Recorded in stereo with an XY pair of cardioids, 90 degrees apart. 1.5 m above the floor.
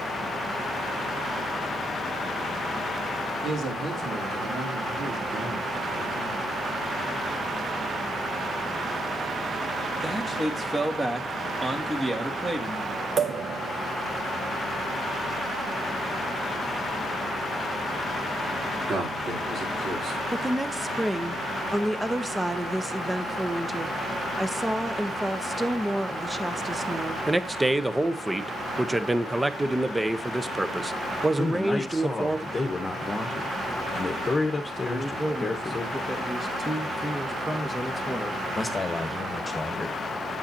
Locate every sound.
3.4 s a man speaking: 55° right, 2 m; by 6.5 s 70° right, 5 m
10.0 s a man speaking: 25° right, 2.5 m
13.2 s a pop: 50° right, 2.0 m
18.9 s a man speaking: 65° right, 4 m
20.3 s a woman speaking: 10° right, 1.0 m
27.3 s a man speaking: 15° right, 0.9 m
31.4 s a man speaking: 30° left, 1.1 m
34.9 s a man speaking: 15° right, 1.4 m
38.5 s a man speaking: 25° left, 1.4 m